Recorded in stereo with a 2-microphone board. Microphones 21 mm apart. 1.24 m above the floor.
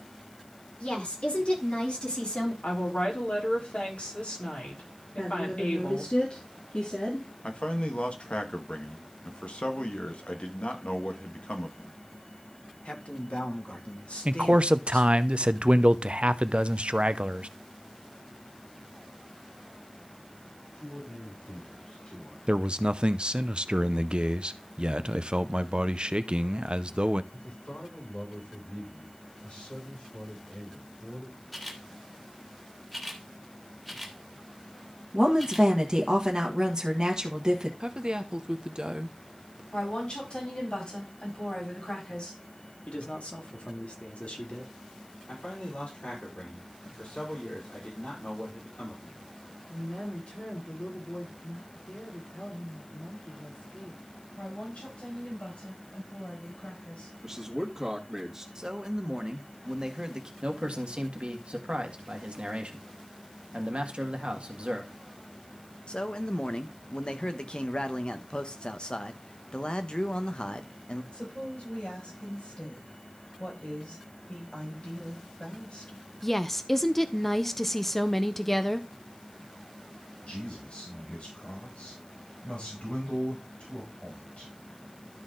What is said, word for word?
Yes, isn't it nice to see so... I will write a letter of thanks this night, if Have I'm you ever able. Noticed it? He said. I finally lost track of Brigham, and for several years I did not know what had become of him. Captain Baumgarten. In course of time, this had dwindled to half a dozen stragglers. There was nothing sinister in the gaze, yet I felt my body shaking as though it... The thought of a lover forgave me. A sudden flood of anger. Woman's vanity often outruns her natural difficulty. Cover the apples with the dough. Fry one chopped onion in butter and pour over the crackers. He does not suffer from these things as she did. I finally lost track of Brigham, and for several years I did not know what had become of him. When the man returned, the little boy did not dare to tell him that the monkey had escaped. Fry one chopped onion in butter and pour over the crackers. Missus Woodcock made... So in the morning, when they heard the... No person seemed to be surprised by his narration, and the master of the house observed. So in the morning, when they heard the king rattling at the posts outside, the lad drew on the hide and... Suppose we ask instead, what is the ideal banister? Yes, isn't it nice to see so many together? Jesus and his cross must dwindle to a point.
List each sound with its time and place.
0.8 s a woman speaking: 85° left, 4.5 m; by 2.5 s 55° left (ahead or behind), 3 m
2.6 s a woman speaking: 80° left, 4 m
5.2 s a woman speaking: 55° left (ahead or behind), 3 m
7.4 s a man speaking: 75° left (ahead or behind), 1.4 m
12.8 s a man speaking: 80° left, 2 m
14.2 s a man speaking: 65° right (ahead or behind), 0.6 m
20.8 s a man speaking: 85° left, 5 m
22.5 s a man speaking: 50° right (ahead or behind), 0.6 m
27.3 s a man speaking: 80° left, 6.5 m
31.5 s a camera shutter: 5° left (ahead or behind), 1.6 m
35.1 s a woman speaking: 35° right (ahead or behind), 1.4 m
37.8 s a woman speaking: 40° right (ahead or behind), 0.7 m
39.7 s a woman speaking: 55° left (ahead or behind), 4.5 m
42.9 s a man speaking: 90° left, 2 m
45.3 s a man speaking: 85° left, 4.5 m
49.7 s a woman speaking: 80° left, 4.5 m
54.4 s a woman speaking: 90° left, 5.5 m
57.2 s a man speaking: 30° right (ahead or behind), 1.7 m
58.5 s a man speaking: 35° right (ahead or behind), 1.4 m
60.4 s a man speaking: 65° right (ahead or behind), 1.6 m
65.9 s a man speaking: 55° left (ahead or behind), 1.1 m
71.1 s a woman speaking: 65° left (ahead or behind), 6 m
76.2 s a woman speaking: 15° left (ahead or behind), 0.7 m
80.2 s a man speaking: 90° left, 5.5 m